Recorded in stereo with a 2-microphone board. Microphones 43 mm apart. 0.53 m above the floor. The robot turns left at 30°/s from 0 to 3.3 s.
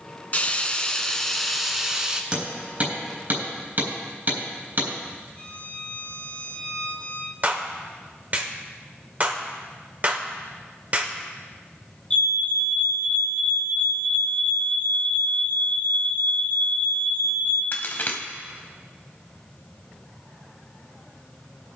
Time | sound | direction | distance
0.3 | frying | 35° left | 1.1 m
2.3 | hammering | 20° right (ahead or behind) | 3.5 m
5.3 | a violin | 30° left (ahead or behind) | 1.8 m
7.4 | a clap | 35° right (ahead or behind) | 1.2 m
12.1 | a fire alarm | 25° left (ahead or behind) | 2 m
17.7 | a crack | 40° left (ahead or behind) | 1.1 m